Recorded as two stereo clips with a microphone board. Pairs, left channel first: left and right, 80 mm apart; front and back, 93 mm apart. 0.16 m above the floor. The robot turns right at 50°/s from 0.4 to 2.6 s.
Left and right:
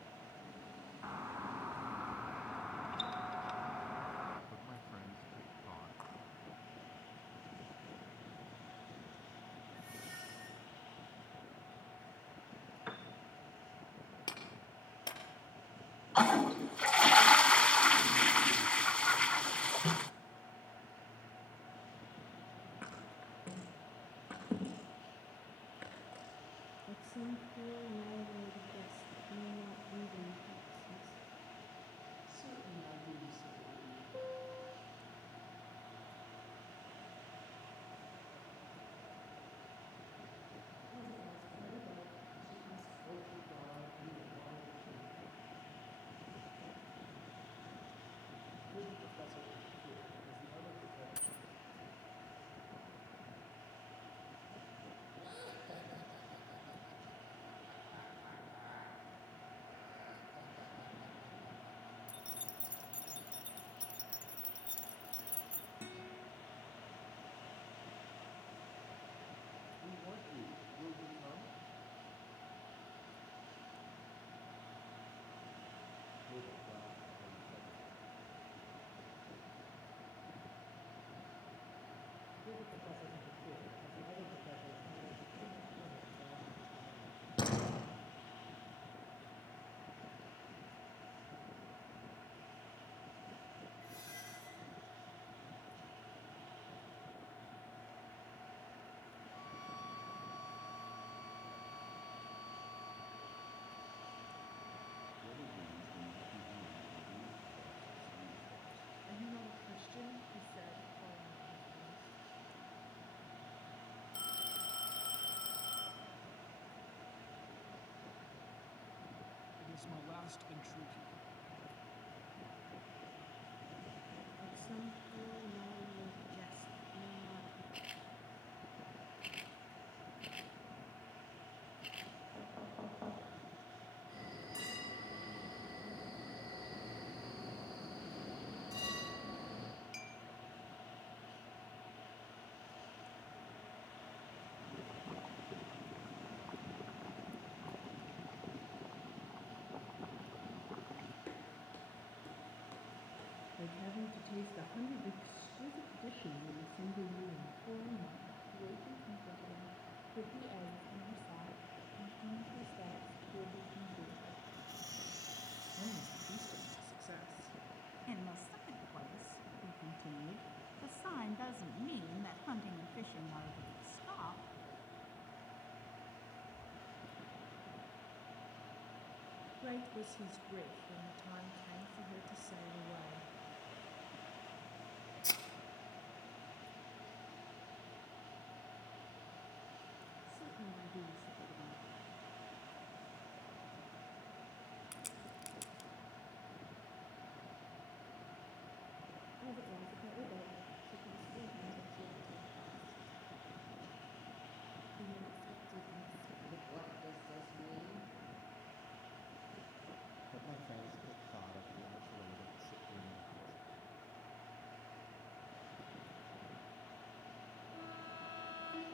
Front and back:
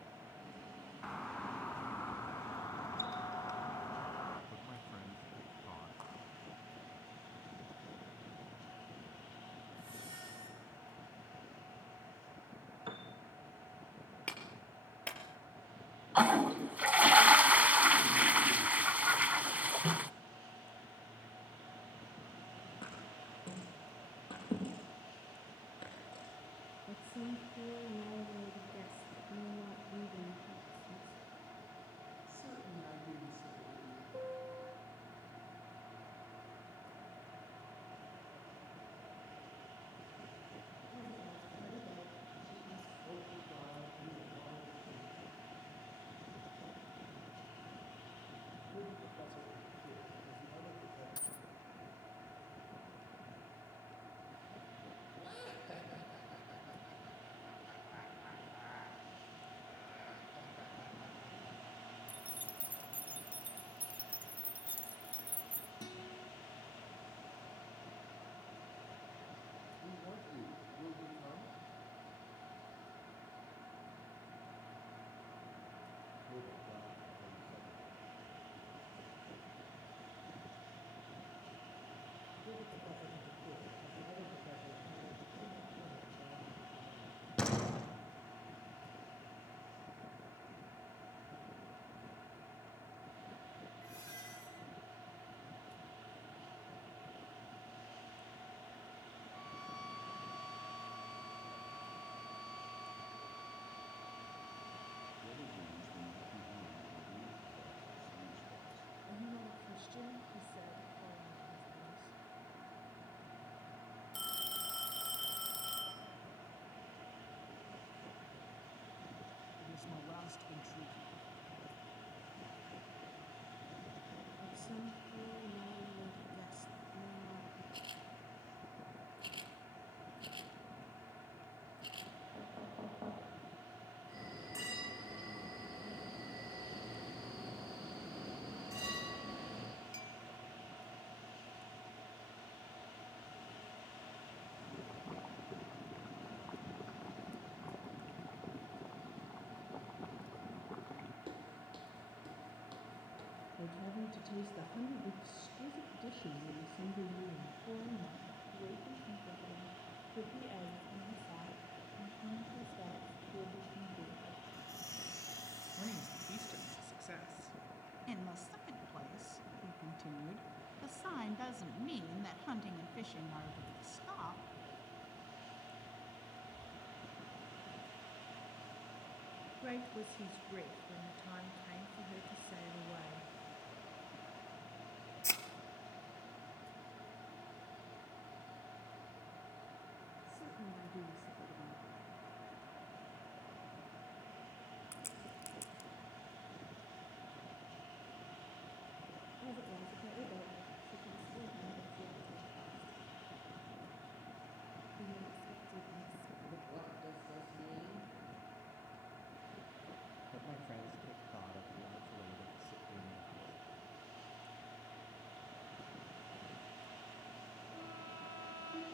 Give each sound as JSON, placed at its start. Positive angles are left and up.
{"t": 1.0, "sound": "a doorbell", "azimuth_deg": -90, "distance_m": 1.9}
{"t": 4.5, "sound": "a man speaking", "azimuth_deg": 35, "distance_m": 1.1}
{"t": 6.0, "sound": "a clap", "azimuth_deg": 155, "distance_m": 8.0}
{"t": 9.8, "sound": "a squeak", "azimuth_deg": -165, "distance_m": 8.0}
{"t": 12.9, "sound": "a piano", "azimuth_deg": -160, "distance_m": 2.0}
{"t": 14.3, "sound": "a clap", "azimuth_deg": 75, "distance_m": 3.5}
{"t": 16.1, "sound": "a toilet flushing", "azimuth_deg": 140, "distance_m": 0.5}
{"t": 22.8, "sound": "a thud", "azimuth_deg": -25, "distance_m": 9.0}
{"t": 26.9, "sound": "a woman speaking", "azimuth_deg": 65, "distance_m": 2.0}
{"t": 32.3, "sound": "a woman speaking", "azimuth_deg": -115, "distance_m": 9.0}
{"t": 34.1, "sound": "a piano", "azimuth_deg": -155, "distance_m": 0.7}
{"t": 40.9, "sound": "a woman speaking", "azimuth_deg": -45, "distance_m": 8.0}
{"t": 43.0, "sound": "a man speaking", "azimuth_deg": -110, "distance_m": 7.5}
{"t": 48.7, "sound": "a man speaking", "azimuth_deg": -5, "distance_m": 7.0}
{"t": 51.2, "sound": "a dropped coin", "azimuth_deg": -10, "distance_m": 0.7}
{"t": 55.2, "sound": "laughter", "azimuth_deg": -80, "distance_m": 7.0}
{"t": 62.1, "sound": "keys jangling", "azimuth_deg": -140, "distance_m": 0.9}
{"t": 65.8, "sound": "a guitar", "azimuth_deg": -35, "distance_m": 2.0}
{"t": 69.8, "sound": "a man speaking", "azimuth_deg": -25, "distance_m": 5.5}
{"t": 76.3, "sound": "a man speaking", "azimuth_deg": -155, "distance_m": 4.0}
{"t": 82.5, "sound": "a man speaking", "azimuth_deg": 175, "distance_m": 4.5}
{"t": 87.4, "sound": "a door slam", "azimuth_deg": 80, "distance_m": 5.5}
{"t": 93.8, "sound": "a squeak", "azimuth_deg": 50, "distance_m": 7.0}
{"t": 99.3, "sound": "a violin", "azimuth_deg": 80, "distance_m": 2.5}
{"t": 105.2, "sound": "a man speaking", "azimuth_deg": -80, "distance_m": 3.5}
{"t": 109.1, "sound": "a woman speaking", "azimuth_deg": -160, "distance_m": 2.5}
{"t": 114.1, "sound": "a phone ringing", "azimuth_deg": 90, "distance_m": 3.0}
{"t": 119.6, "sound": "a man speaking", "azimuth_deg": 0, "distance_m": 1.3}
{"t": 124.4, "sound": "a woman speaking", "azimuth_deg": 20, "distance_m": 2.0}
{"t": 127.7, "sound": "a camera shutter", "azimuth_deg": -165, "distance_m": 1.7}
{"t": 132.3, "sound": "knocking", "azimuth_deg": -170, "distance_m": 10.0}
{"t": 134.1, "sound": "a bell", "azimuth_deg": -125, "distance_m": 10.0}
{"t": 139.9, "sound": "a clink", "azimuth_deg": -175, "distance_m": 1.8}
{"t": 144.6, "sound": "boiling", "azimuth_deg": -40, "distance_m": 0.9}
{"t": 151.3, "sound": "footsteps", "azimuth_deg": 160, "distance_m": 1.3}
{"t": 153.6, "sound": "a woman speaking", "azimuth_deg": 25, "distance_m": 2.5}
{"t": 157.7, "sound": "a woman speaking", "azimuth_deg": 70, "distance_m": 4.0}
{"t": 164.4, "sound": "cutlery clinking", "azimuth_deg": -50, "distance_m": 2.5}
{"t": 165.8, "sound": "a woman speaking", "azimuth_deg": -95, "distance_m": 3.0}
{"t": 168.1, "sound": "a woman speaking", "azimuth_deg": 90, "distance_m": 1.3}
{"t": 173.4, "sound": "breathing", "azimuth_deg": 135, "distance_m": 7.5}
{"t": 179.6, "sound": "a woman speaking", "azimuth_deg": -110, "distance_m": 2.5}
{"t": 185.2, "sound": "a thud", "azimuth_deg": 55, "distance_m": 1.2}
{"t": 190.3, "sound": "a woman speaking", "azimuth_deg": 50, "distance_m": 1.8}
{"t": 194.9, "sound": "a crack", "azimuth_deg": -5, "distance_m": 1.4}
{"t": 199.4, "sound": "a woman speaking", "azimuth_deg": -65, "distance_m": 3.5}
{"t": 205.0, "sound": "a woman speaking", "azimuth_deg": -60, "distance_m": 3.5}
{"t": 206.7, "sound": "a woman speaking", "azimuth_deg": -175, "distance_m": 5.5}
{"t": 210.3, "sound": "a man speaking", "azimuth_deg": 60, "distance_m": 4.0}
{"t": 217.7, "sound": "a violin", "azimuth_deg": -140, "distance_m": 8.0}